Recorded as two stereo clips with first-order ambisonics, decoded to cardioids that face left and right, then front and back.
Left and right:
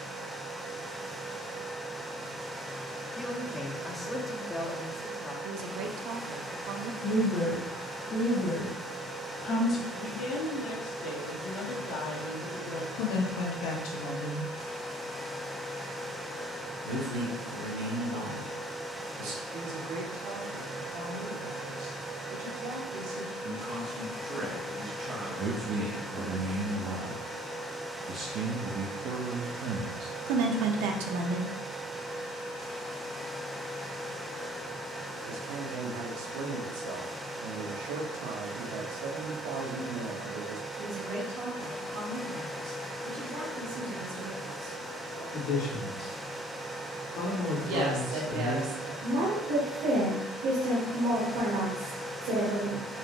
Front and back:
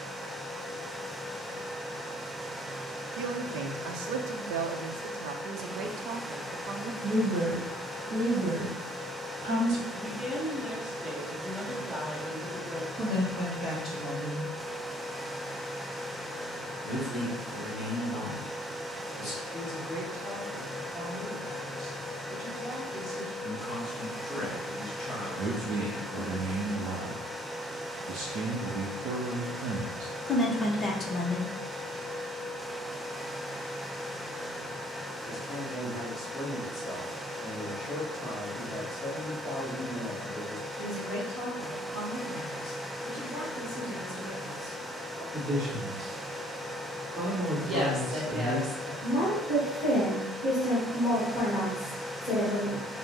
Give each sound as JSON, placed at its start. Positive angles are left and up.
{"t": 3.2, "sound": "a man speaking", "azimuth_deg": 170, "distance_m": 0.6}
{"t": 5.4, "sound": "a woman speaking", "azimuth_deg": -130, "distance_m": 0.6}
{"t": 7.0, "sound": "a woman speaking", "azimuth_deg": 150, "distance_m": 1.1}
{"t": 9.9, "sound": "a woman speaking", "azimuth_deg": 105, "distance_m": 1.2}
{"t": 12.9, "sound": "a woman speaking", "azimuth_deg": 95, "distance_m": 1.1}
{"t": 16.8, "sound": "a man speaking", "azimuth_deg": -80, "distance_m": 1.9}
{"t": 19.5, "sound": "a woman speaking", "azimuth_deg": -95, "distance_m": 2.0}
{"t": 23.4, "sound": "a man speaking", "azimuth_deg": -70, "distance_m": 1.5}
{"t": 25.4, "sound": "a man speaking", "azimuth_deg": -135, "distance_m": 0.6}
{"t": 30.3, "sound": "a woman speaking", "azimuth_deg": -80, "distance_m": 0.7}
{"t": 35.3, "sound": "a man speaking", "azimuth_deg": -90, "distance_m": 1.0}
{"t": 40.8, "sound": "a woman speaking", "azimuth_deg": -115, "distance_m": 1.6}
{"t": 45.3, "sound": "a man speaking", "azimuth_deg": 110, "distance_m": 1.5}
{"t": 47.6, "sound": "a woman speaking", "azimuth_deg": -110, "distance_m": 1.2}
{"t": 49.0, "sound": "a woman speaking", "azimuth_deg": -80, "distance_m": 1.6}